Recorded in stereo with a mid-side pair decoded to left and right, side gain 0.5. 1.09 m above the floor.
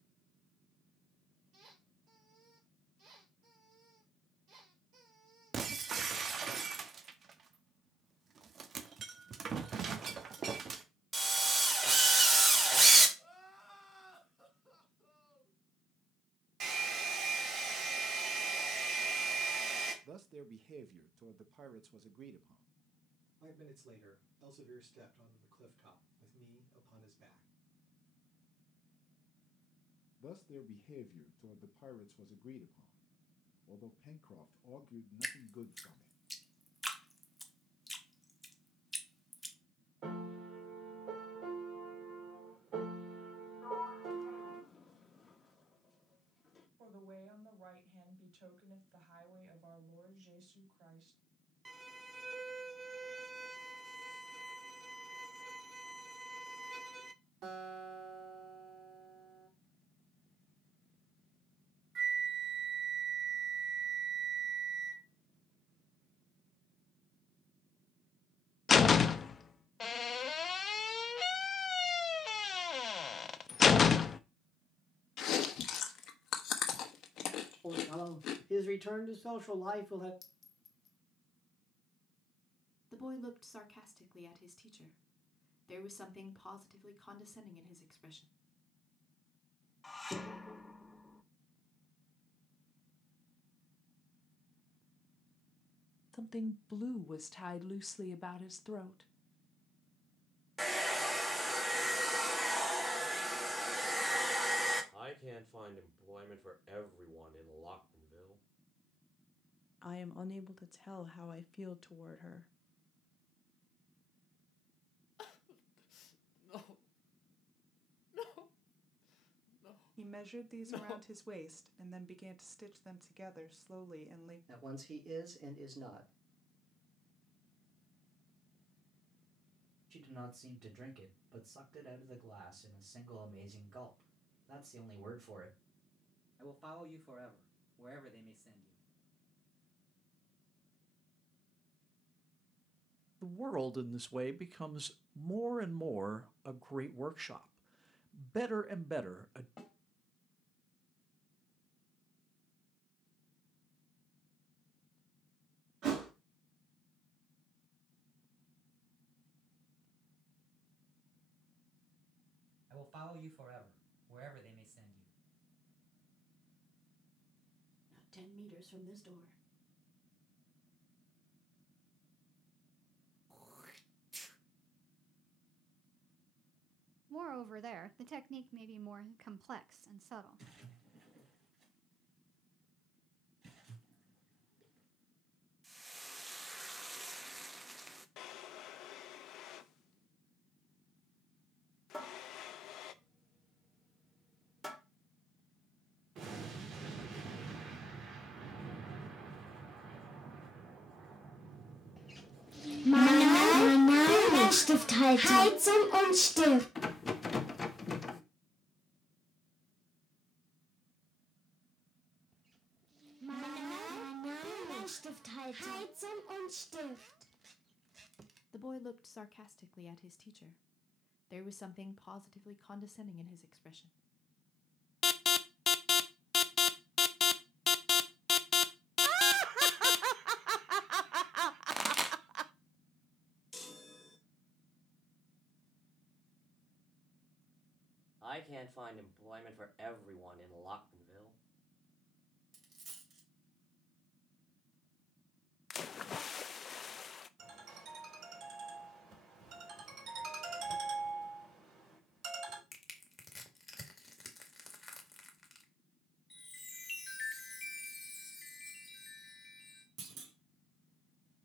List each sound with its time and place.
1.5 s a squeak: 70° right, 4 m
5.5 s breaking glass: 45° right, 1.0 m
11.1 s a drill: 25° right, 1.8 m
13.2 s crying: straight ahead, 3 m
16.6 s a hair dryer: 65° right, 4 m
20.0 s a man speaking: 50° right, 1.0 m
23.4 s a man speaking: 70° right, 3 m
30.2 s a man speaking: 55° left, 0.9 m
35.2 s dripping: 5° right, 1.3 m
40.0 s a piano: 60° right, 3.5 m
43.6 s a sliding door: 30° left, 1.3 m
46.8 s a woman speaking: 70° right, 4.5 m
51.6 s a violin: 20° right, 0.7 m
57.4 s a guitar: 70° right, 4 m
62.0 s a flute: 60° right, 1.3 m
68.7 s a door slam: 40° left, 0.7 m
75.2 s chewing: 65° left, 1.2 m
77.6 s a man speaking: 5° left, 2.5 m
80.2 s a clink: 45° left, 1.1 m
82.9 s a woman speaking: 15° left, 2.5 m
89.8 s dishes clattering: 15° left, 0.6 m
96.1 s a woman speaking: 25° left, 0.8 m
100.6 s a hair dryer: 5° right, 1.4 m
104.9 s a man speaking: 10° right, 3 m
109.8 s a woman speaking: 25° left, 1.0 m
115.2 s crying: 65° left, 0.7 m
120.0 s a woman speaking: 15° right, 1.4 m
124.5 s a man speaking: 40° right, 3 m
129.9 s a man speaking: 55° right, 3 m
136.4 s a man speaking: 15° right, 2.5 m
143.2 s a man speaking: 20° right, 0.9 m
149.6 s a snare drum: 35° left, 1.8 m
155.8 s a thud: 65° right, 3.5 m
162.7 s a man speaking: 70° right, 4.5 m
167.9 s a woman speaking: 5° left, 3 m
173.3 s throat clearing: 10° right, 1.0 m
177.1 s a woman speaking: 55° right, 0.7 m
180.4 s a splash: 50° right, 3.5 m
185.6 s frying: 15° right, 0.8 m
188.2 s a drawer: 70° left, 0.5 m
191.9 s a cupboard door: 5° right, 1.6 m
196.2 s an explosion: 60° right, 2.5 m
202.0 s a cupboard door: 5° left, 1.7 m
206.8 s a rattle: 25° left, 1.0 m
212.3 s a cupboard door: 30° right, 1.1 m
218.5 s a woman speaking: 30° left, 0.8 m
225.0 s an alarm: 45° left, 0.6 m
229.0 s laughter: 60° right, 0.6 m
231.7 s a pop: 15° right, 1.1 m
233.5 s a chime: 15° left, 1.4 m
238.2 s a man speaking: 15° right, 3 m
242.5 s a dropped coin: 50° right, 3 m
245.7 s a splash: 40° left, 0.5 m
247.4 s a ringtone: 65° right, 4 m
252.7 s crushing: 20° left, 2 m
256.3 s a chime: 20° left, 2 m
260.0 s a clunk: 65° right, 2.5 m